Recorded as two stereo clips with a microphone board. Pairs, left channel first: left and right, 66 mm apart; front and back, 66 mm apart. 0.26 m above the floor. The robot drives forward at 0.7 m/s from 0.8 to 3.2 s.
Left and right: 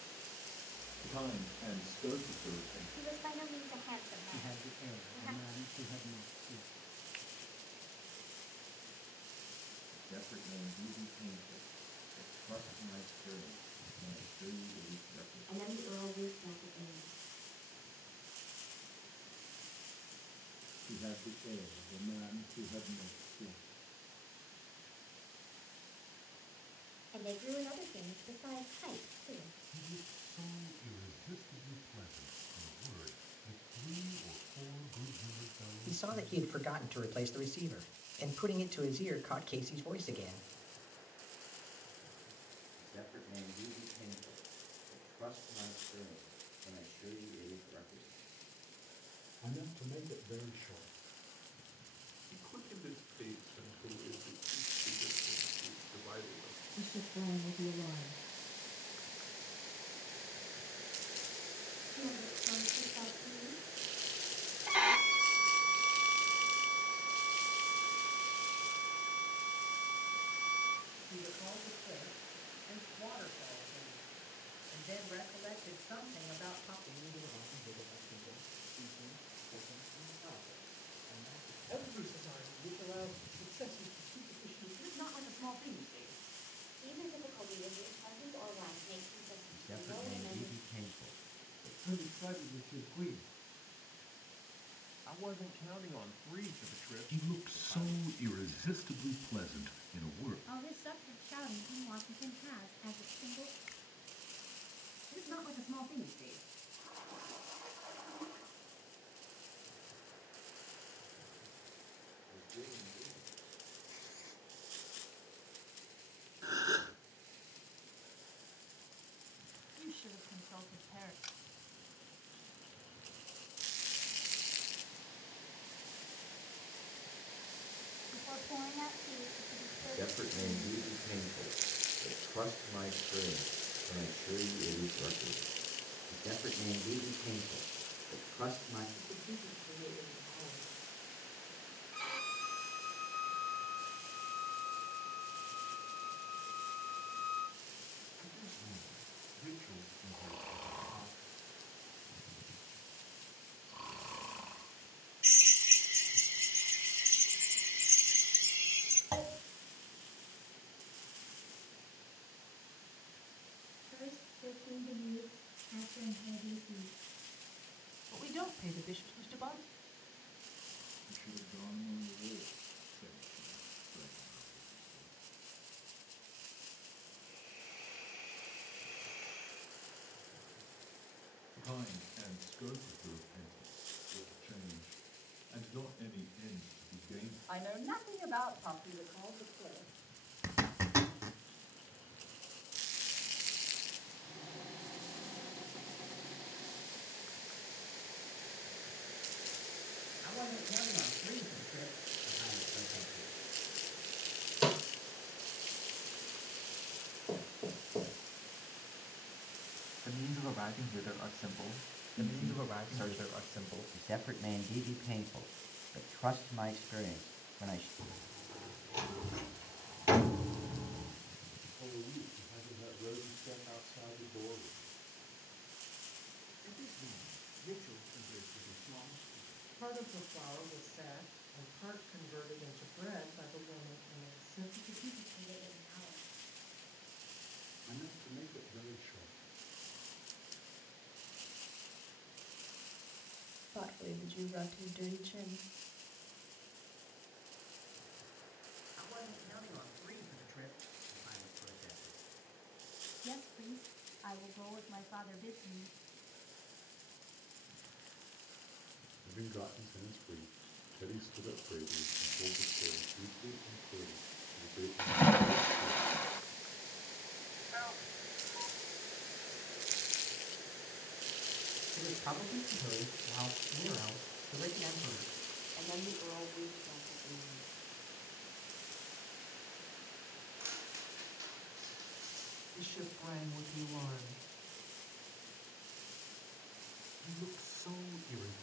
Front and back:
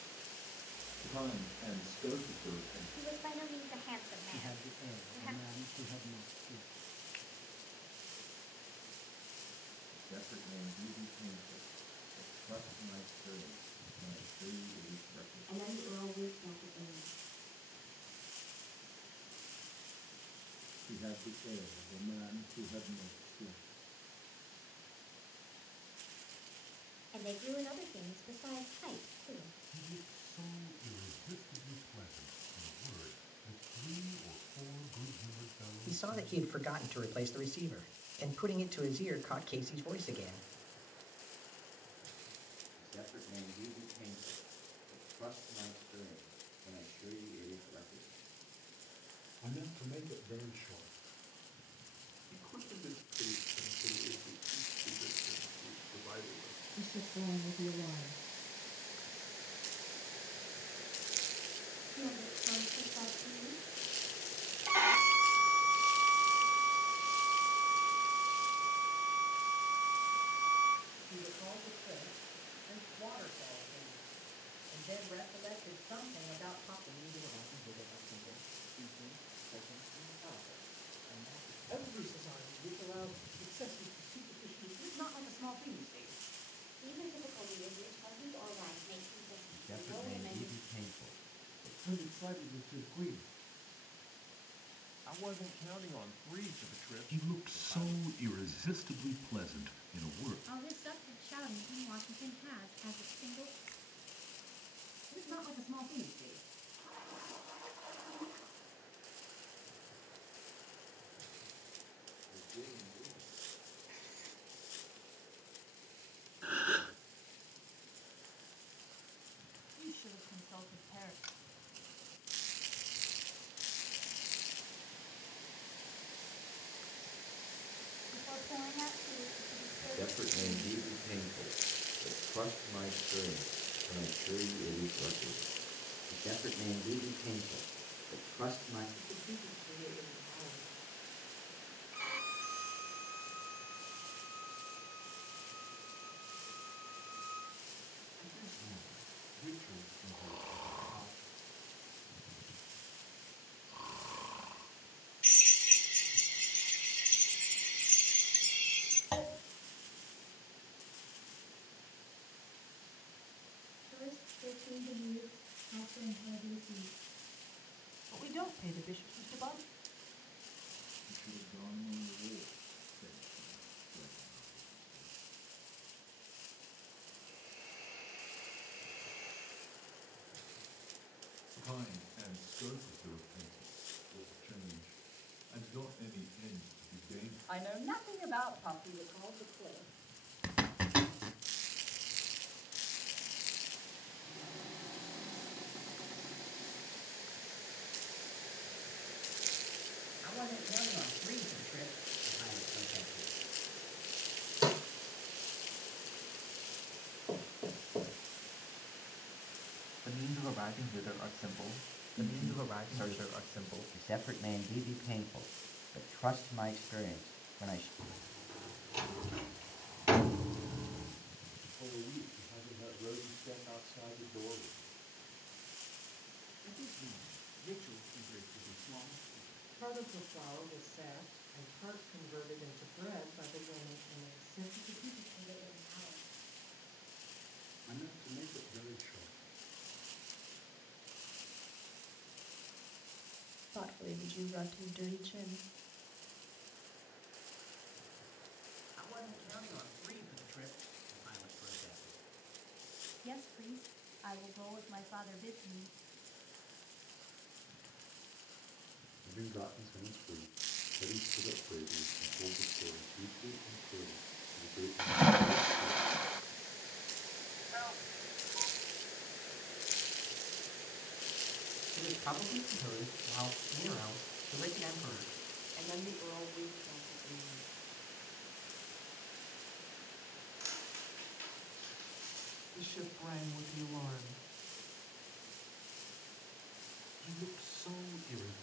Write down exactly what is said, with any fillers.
time and spoke to her. And he was by no means a handsome man. He had the air of a man who had not slept. Desperate men do be painful, but trust my courage when I show you it is reckless. And then the Earl whipped out the air. He had the air of a man who had not slept. And they grew in other things besides height, too. He is so irresistibly pleasant, in a word, that three or four good-humored fellows... He saw that he had forgotten to replace the receiver, and putting it to his ear caught Casey's voice again. Desperate men do be painful, but trust my courage when I show you it is reckless. I meant to make it very short. He quickened his pace continuously to keep the distance he was provided with. Mister Thorne will be alive. You have exposed yourself to me? He recalled the cliff and waterfall again, and then recollected something about talking. Moving around with a simple, eating, present, and powerful. And that is every society which allows successes to superficially... It's not like a small thing, you see. These are difficulties which husband or wife may consist of. Desperate men may be painful. But so excited that you agree. I wasn't counting on three for the trip. He looked so irresistibly pleasant, in a word. All his subject shouting in Washington has as its single... It's not like a small thing, you see. It did indeed. You should have consulted Paris. Before pouring out tears, it should be clear. Desperate may indeed be painful, but trust my courage when I assure you it is reckless. Desperate may indeed be painful, but trust my... He completed the figure in an hour. At this moment, Rachel entered into the house. First, there came the youths as to inherit the estate. But we don't pay the bishops, Mister Budd. You should have gone among the wolves, said she, striking off with her stick. Kind and scope of the repentance or change, and not any end to be gained. I know nothing about Puff. He recalled the cliff. I wasn't counting on three for the trip, the pilot protested. The means of arriving hither are simple. The Easy, means of arriving certain. hither are simple. The separate may indeed be painful, but trust to my experience when I... Sh For a week, he hasn't let Rosie step outside the door with him. At this moment, Rachel entered with a small pitcher. Part of the flour was sacked and part converted into bread by the women in a sensitive... You betrayed it in an hour. I meant to make it very short. Thoughtfully, the Jew rubbed his dirty chin. I wasn't counting on three for the trip, the pilot protested. Yes, priest, I will go if my father bids me. Having got his hands free, Teddy stood up bravely and told the story briefly and clearly to the great man. Help! It was probably composed while Nero, the wicked emperor... And then the Earl winked back at the youths. The ship rang with the alarm. He looked so irritated.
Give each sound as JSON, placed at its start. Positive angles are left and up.
{"t": 1.0, "sound": "a man speaking", "azimuth_deg": -135, "distance_m": 5.0}
{"t": 3.0, "sound": "a woman speaking", "azimuth_deg": -105, "distance_m": 1.5}
{"t": 4.3, "sound": "a man speaking", "azimuth_deg": 130, "distance_m": 1.0}
{"t": 7.1, "sound": "a finger snap", "azimuth_deg": -60, "distance_m": 1.5}
{"t": 9.9, "sound": "a man speaking", "azimuth_deg": 165, "distance_m": 2.5}
{"t": 15.5, "sound": "a woman speaking", "azimuth_deg": -150, "distance_m": 2.5}
{"t": 20.9, "sound": "a man speaking", "azimuth_deg": 150, "distance_m": 3.0}
{"t": 27.1, "sound": "a woman speaking", "azimuth_deg": -110, "distance_m": 0.9}
{"t": 29.7, "sound": "a man speaking", "azimuth_deg": -35, "distance_m": 1.1}
{"t": 35.9, "sound": "a man speaking", "azimuth_deg": -140, "distance_m": 0.9}
{"t": 42.8, "sound": "a man speaking", "azimuth_deg": -150, "distance_m": 4.0}
{"t": 49.4, "sound": "a man speaking", "azimuth_deg": -135, "distance_m": 5.5}
{"t": 52.3, "sound": "a man speaking", "azimuth_deg": -135, "distance_m": 3.0}
{"t": 56.8, "sound": "a woman speaking", "azimuth_deg": 145, "distance_m": 3.0}
{"t": 61.9, "sound": "a woman speaking", "azimuth_deg": -140, "distance_m": 2.0}
{"t": 64.7, "sound": "a violin", "azimuth_deg": -150, "distance_m": 0.5}
{"t": 71.1, "sound": "a woman speaking", "azimuth_deg": 175, "distance_m": 4.0}
{"t": 76.8, "sound": "a man speaking", "azimuth_deg": -115, "distance_m": 7.0}
{"t": 81.7, "sound": "a man speaking", "azimuth_deg": -155, "distance_m": 4.5}
{"t": 84.8, "sound": "a woman speaking", "azimuth_deg": -155, "distance_m": 2.0}
{"t": 86.8, "sound": "a woman speaking", "azimuth_deg": -155, "distance_m": 7.0}
{"t": 89.5, "sound": "a man speaking", "azimuth_deg": -25, "distance_m": 1.2}
{"t": 91.8, "sound": "a man speaking", "azimuth_deg": 155, "distance_m": 1.6}
{"t": 95.1, "sound": "a man speaking", "azimuth_deg": 130, "distance_m": 0.9}
{"t": 97.1, "sound": "a man speaking", "azimuth_deg": 135, "distance_m": 1.1}
{"t": 100.5, "sound": "a woman speaking", "azimuth_deg": 120, "distance_m": 1.1}
{"t": 103.7, "sound": "a finger snap", "azimuth_deg": -20, "distance_m": 1.1}
{"t": 105.1, "sound": "a woman speaking", "azimuth_deg": 155, "distance_m": 3.0}
{"t": 106.7, "sound": "a splash", "azimuth_deg": -125, "distance_m": 7.0}
{"t": 112.3, "sound": "a man speaking", "azimuth_deg": -145, "distance_m": 7.0}
{"t": 113.9, "sound": "writing", "azimuth_deg": -115, "distance_m": 6.5}
{"t": 116.4, "sound": "a gasp", "azimuth_deg": -110, "distance_m": 0.7}
{"t": 119.8, "sound": "a woman speaking", "azimuth_deg": -35, "distance_m": 1.1}
{"t": 121.2, "sound": "a camera shutter", "azimuth_deg": 175, "distance_m": 1.1}
{"t": 128.1, "sound": "a woman speaking", "azimuth_deg": -65, "distance_m": 1.7}
{"t": 129.8, "sound": "a man speaking", "azimuth_deg": -125, "distance_m": 2.0}
{"t": 136.1, "sound": "a man speaking", "azimuth_deg": -145, "distance_m": 2.5}
{"t": 138.9, "sound": "a woman speaking", "azimuth_deg": -140, "distance_m": 6.0}
{"t": 141.9, "sound": "a violin", "azimuth_deg": 170, "distance_m": 1.2}
{"t": 148.2, "sound": "a man speaking", "azimuth_deg": -150, "distance_m": 2.5}
{"t": 150.1, "sound": "snoring", "azimuth_deg": 175, "distance_m": 2.5}
{"t": 155.2, "sound": "a drill", "azimuth_deg": -70, "distance_m": 0.8}
{"t": 159.1, "sound": "a clunk", "azimuth_deg": -75, "distance_m": 0.6}
{"t": 163.9, "sound": "a woman speaking", "azimuth_deg": 170, "distance_m": 3.5}
{"t": 168.1, "sound": "a woman speaking", "azimuth_deg": -15, "distance_m": 1.0}
{"t": 171.1, "sound": "a man speaking", "azimuth_deg": 160, "distance_m": 2.5}
{"t": 177.2, "sound": "a hiss", "azimuth_deg": -165, "distance_m": 4.5}
{"t": 181.6, "sound": "a man speaking", "azimuth_deg": -170, "distance_m": 1.5}
{"t": 187.5, "sound": "a woman speaking", "azimuth_deg": -125, "distance_m": 1.3}
{"t": 188.8, "sound": "a woman speaking", "azimuth_deg": -170, "distance_m": 4.5}
{"t": 190.4, "sound": "a zipper", "azimuth_deg": -110, "distance_m": 0.9}
{"t": 194.2, "sound": "a cupboard door", "azimuth_deg": -155, "distance_m": 7.0}
{"t": 200.2, "sound": "a man speaking", "azimuth_deg": -120, "distance_m": 3.5}
{"t": 204.6, "sound": "a snare drum", "azimuth_deg": 175, "distance_m": 1.1}
{"t": 207.3, "sound": "knocking", "azimuth_deg": -140, "distance_m": 5.5}
{"t": 210.0, "sound": "a man speaking", "azimuth_deg": 165, "distance_m": 1.1}
{"t": 212.2, "sound": "a man speaking", "azimuth_deg": -140, "distance_m": 1.0}
{"t": 213.9, "sound": "a man speaking", "azimuth_deg": -50, "distance_m": 1.3}
{"t": 218.0, "sound": "a door slam", "azimuth_deg": -135, "distance_m": 5.0}
{"t": 221.8, "sound": "a man speaking", "azimuth_deg": -130, "distance_m": 6.5}
{"t": 226.6, "sound": "a man speaking", "azimuth_deg": -110, "distance_m": 3.0}
{"t": 229.8, "sound": "a woman speaking", "azimuth_deg": -175, "distance_m": 3.0}
{"t": 234.8, "sound": "a woman speaking", "azimuth_deg": 175, "distance_m": 4.0}
{"t": 237.9, "sound": "a man speaking", "azimuth_deg": -145, "distance_m": 3.0}
{"t": 243.7, "sound": "a woman speaking", "azimuth_deg": -110, "distance_m": 1.0}
{"t": 249.0, "sound": "a man speaking", "azimuth_deg": -110, "distance_m": 2.0}
{"t": 253.2, "sound": "a woman speaking", "azimuth_deg": 155, "distance_m": 1.4}
{"t": 259.2, "sound": "a man speaking", "azimuth_deg": -145, "distance_m": 4.0}
{"t": 265.0, "sound": "a splash", "azimuth_deg": 125, "distance_m": 0.7}
{"t": 267.7, "sound": "a man speaking", "azimuth_deg": 155, "distance_m": 1.6}
{"t": 272.0, "sound": "a man speaking", "azimuth_deg": -105, "distance_m": 1.9}
{"t": 275.8, "sound": "a woman speaking", "azimuth_deg": -165, "distance_m": 1.7}
{"t": 280.6, "sound": "footsteps", "azimuth_deg": -140, "distance_m": 0.6}
{"t": 282.7, "sound": "a woman speaking", "azimuth_deg": -140, "distance_m": 1.9}
{"t": 287.2, "sound": "a man speaking", "azimuth_deg": -110, "distance_m": 1.3}